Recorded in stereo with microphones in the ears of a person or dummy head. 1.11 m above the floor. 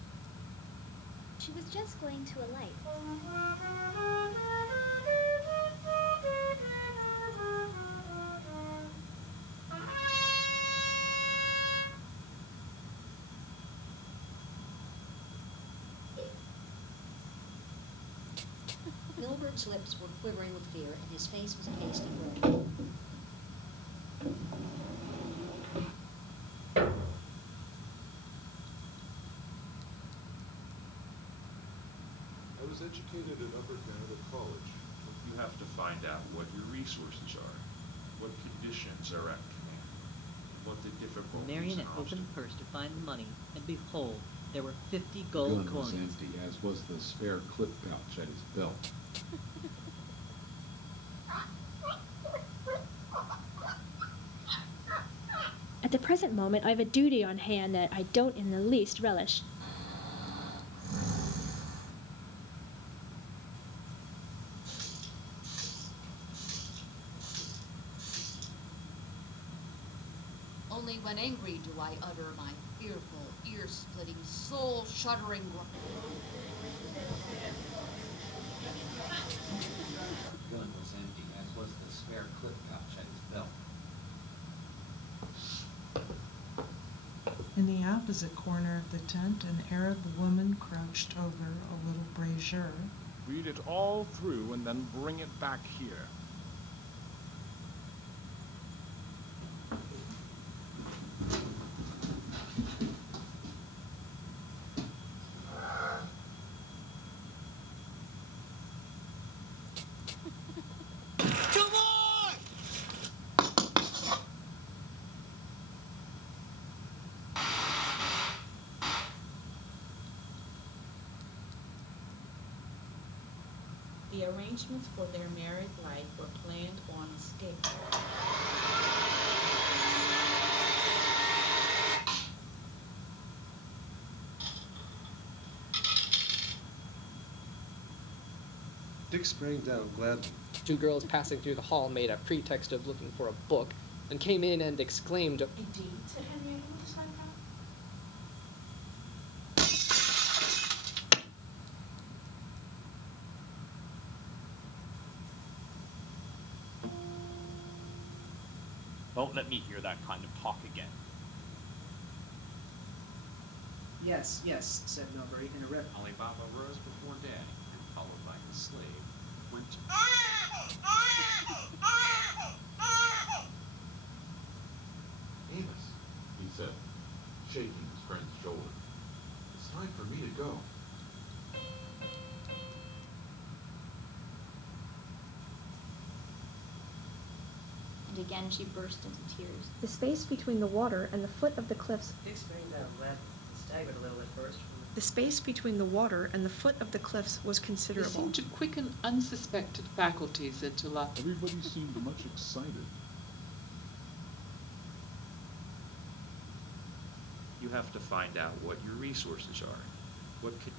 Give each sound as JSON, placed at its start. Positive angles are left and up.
{"t": 1.4, "sound": "a woman speaking", "side_deg": 35, "distance_m": 0.7}
{"t": 2.9, "sound": "a flute", "side_deg": -45, "distance_m": 5.0}
{"t": 9.7, "sound": "a trumpet", "side_deg": -70, "distance_m": 4.5}
{"t": 16.2, "sound": "a cowbell", "side_deg": -35, "distance_m": 6.5}
{"t": 19.2, "sound": "a woman speaking", "side_deg": -35, "distance_m": 2.5}
{"t": 21.7, "sound": "a sliding door", "side_deg": -35, "distance_m": 1.4}
{"t": 26.8, "sound": "a thud", "side_deg": -35, "distance_m": 5.0}
{"t": 32.6, "sound": "a man speaking", "side_deg": -25, "distance_m": 4.0}
{"t": 35.2, "sound": "a man speaking", "side_deg": -70, "distance_m": 2.5}
{"t": 41.3, "sound": "a man speaking", "side_deg": -5, "distance_m": 0.8}
{"t": 45.4, "sound": "a man speaking", "side_deg": -55, "distance_m": 1.2}
{"t": 51.3, "sound": "a squeak", "side_deg": -25, "distance_m": 2.0}
{"t": 55.8, "sound": "a woman speaking", "side_deg": 35, "distance_m": 0.6}
{"t": 59.6, "sound": "snoring", "side_deg": -60, "distance_m": 4.0}
{"t": 64.7, "sound": "a running tap", "side_deg": -70, "distance_m": 4.0}
{"t": 70.7, "sound": "a woman speaking", "side_deg": 25, "distance_m": 1.9}
{"t": 75.7, "sound": "frying", "side_deg": -5, "distance_m": 4.5}
{"t": 80.4, "sound": "a man speaking", "side_deg": -45, "distance_m": 5.0}
{"t": 85.2, "sound": "footsteps", "side_deg": -35, "distance_m": 1.8}
{"t": 87.6, "sound": "a woman speaking", "side_deg": 45, "distance_m": 1.0}
{"t": 93.3, "sound": "a man speaking", "side_deg": -10, "distance_m": 0.7}
{"t": 99.4, "sound": "footsteps", "side_deg": -65, "distance_m": 4.5}
{"t": 105.2, "sound": "a cat meowing", "side_deg": -20, "distance_m": 4.0}
{"t": 111.2, "sound": "a shout", "side_deg": -40, "distance_m": 0.6}
{"t": 113.4, "sound": "writing", "side_deg": -25, "distance_m": 1.3}
{"t": 117.3, "sound": "a gunshot", "side_deg": 0, "distance_m": 1.9}
{"t": 124.1, "sound": "a woman speaking", "side_deg": -35, "distance_m": 3.0}
{"t": 127.6, "sound": "a blender", "side_deg": -10, "distance_m": 5.5}
{"t": 132.1, "sound": "a snare drum", "side_deg": -85, "distance_m": 2.0}
{"t": 134.4, "sound": "a dropped coin", "side_deg": -10, "distance_m": 1.7}
{"t": 139.1, "sound": "a man speaking", "side_deg": -50, "distance_m": 1.7}
{"t": 140.7, "sound": "a man speaking", "side_deg": 30, "distance_m": 0.7}
{"t": 145.6, "sound": "a woman speaking", "side_deg": -60, "distance_m": 5.5}
{"t": 149.6, "sound": "breaking glass", "side_deg": -55, "distance_m": 1.1}
{"t": 151.1, "sound": "a clap", "side_deg": 30, "distance_m": 1.0}
{"t": 156.8, "sound": "a guitar", "side_deg": -80, "distance_m": 2.0}
{"t": 159.2, "sound": "a man speaking", "side_deg": -10, "distance_m": 0.6}
{"t": 164.0, "sound": "a man speaking", "side_deg": -70, "distance_m": 3.0}
{"t": 165.9, "sound": "a man speaking", "side_deg": -65, "distance_m": 2.5}
{"t": 169.9, "sound": "a baby crying", "side_deg": -20, "distance_m": 4.0}
{"t": 175.5, "sound": "a man speaking", "side_deg": -25, "distance_m": 3.0}
{"t": 181.5, "sound": "a piano", "side_deg": -45, "distance_m": 7.0}
{"t": 188.1, "sound": "a woman speaking", "side_deg": -10, "distance_m": 3.0}
{"t": 189.8, "sound": "a woman speaking", "side_deg": -20, "distance_m": 0.7}
{"t": 192.2, "sound": "a man speaking", "side_deg": -55, "distance_m": 3.5}
{"t": 195.0, "sound": "a woman speaking", "side_deg": -60, "distance_m": 0.6}
{"t": 198.0, "sound": "a woman speaking", "side_deg": 0, "distance_m": 1.9}
{"t": 201.2, "sound": "a man speaking", "side_deg": -20, "distance_m": 0.6}
{"t": 207.6, "sound": "a man speaking", "side_deg": -70, "distance_m": 0.9}